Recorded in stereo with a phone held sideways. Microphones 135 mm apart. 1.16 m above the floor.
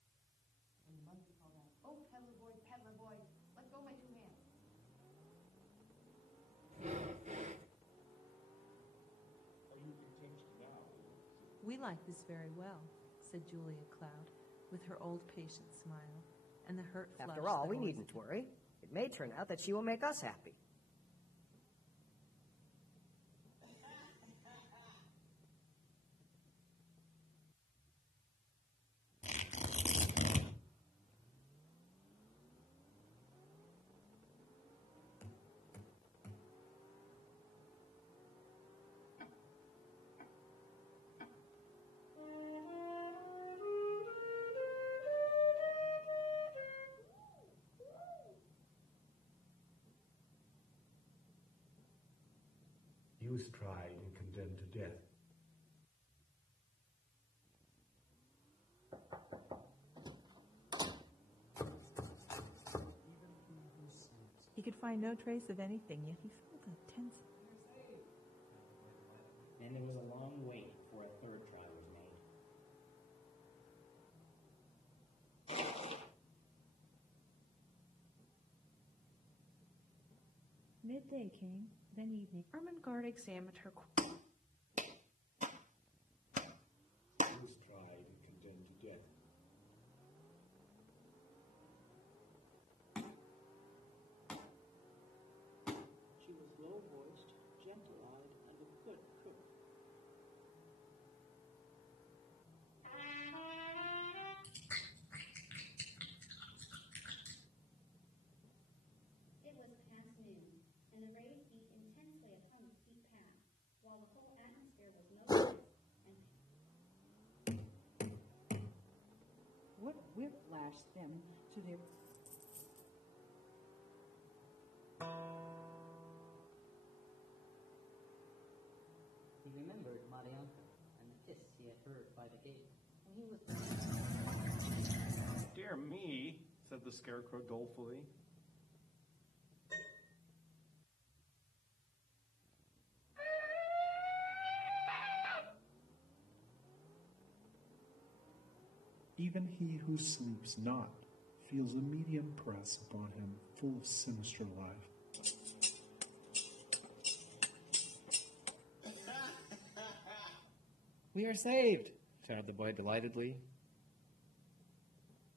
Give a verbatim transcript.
And the monkey called out, "Oh, peddler boy, peddler boy, let go my two hands." Are you content now? "We like this very well," said Julia Cloud, with her old patient smile, and the hurt flush. After all, we needn't worry. It may turn out that she will make us happy. He was tried and condemned to death. He could find no trace of anything, yet he felt a tense. Then there was a long wait before a third trial was made. Midday came, then evening. Ermengarde examined her. He was tried and condemned to death. She was low-voiced, gentle-eyed, and a good cook. It was past noon, and the rays beat intensely upon the steep path, while the whole atmosphere was motionless and what whiplashed them to their He remembered Marianka and the hiss he had heard by the gate, and he was... "Dear me," said the Scarecrow dolefully. Even he who sleeps not feels a medium press upon him full of sinister life. "We are saved!" shouted the boy delightedly.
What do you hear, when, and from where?
0.8 s a woman speaking: 10° right (ahead or behind), 9 m
6.7 s breathing: 60° right (ahead or behind), 1.3 m
9.7 s a man speaking: 60° left (ahead or behind), 6.5 m
11.6 s a woman speaking: 10° left (ahead or behind), 1.3 m
17.2 s a man speaking: 15° left (ahead or behind), 1.0 m
23.6 s laughter: 30° right (ahead or behind), 8 m
29.2 s tearing paper: 65° left (ahead or behind), 2 m
35.2 s knocking: 15° left (ahead or behind), 4 m
39.2 s ticking: 80° left, 1.9 m
42.2 s a flute: 40° left (ahead or behind), 6 m
47.0 s a bird: 25° left (ahead or behind), 5 m
53.2 s a man speaking: 10° left (ahead or behind), 5 m
58.9 s knocking: 30° right (ahead or behind), 0.8 m
61.6 s chopping: 20° left (ahead or behind), 1.6 m
63.0 s a man speaking: 25° left (ahead or behind), 4.5 m
64.6 s a woman speaking: 15° right (ahead or behind), 0.5 m
67.4 s a man speaking: 15° left (ahead or behind), 7 m
69.6 s a man speaking: 60° left (ahead or behind), 3 m
75.5 s crushing: 45° left (ahead or behind), 5 m
80.8 s a woman speaking: 65° right (ahead or behind), 0.9 m
82.5 s a woman speaking: 5° right (ahead or behind), 1.5 m
84.0 s a clap: 65° right (ahead or behind), 1.5 m
87.3 s a man speaking: 60° left (ahead or behind), 4.5 m
93.0 s a thud: 5° left (ahead or behind), 5.5 m
96.2 s a woman speaking: 60° right (ahead or behind), 3 m
102.8 s a trumpet: 60° left (ahead or behind), 8.5 m
104.4 s chewing: 15° left (ahead or behind), 7 m
109.4 s a woman speaking: 65° left (ahead or behind), 6.5 m
115.3 s a whoosh: 30° left (ahead or behind), 0.9 m
117.5 s knocking: 70° left (ahead or behind), 1.7 m
119.8 s a woman speaking: 55° right (ahead or behind), 1.7 m
121.9 s a dropped coin: 65° left (ahead or behind), 3 m
125.0 s a guitar: 15° right (ahead or behind), 1.2 m
129.4 s a man speaking: 25° right (ahead or behind), 4 m
133.5 s dripping: 25° left (ahead or behind), 4 m
135.6 s a man speaking: 10° left (ahead or behind), 2.5 m
139.7 s a piano: 25° left (ahead or behind), 6 m
143.2 s a scream: 5° left (ahead or behind), 4 m
149.2 s a man speaking: 75° right (ahead or behind), 1.5 m
155.1 s scissors: 55° left (ahead or behind), 0.8 m
158.8 s laughter: 35° left (ahead or behind), 3 m
161.2 s a man speaking: 80° right, 0.8 m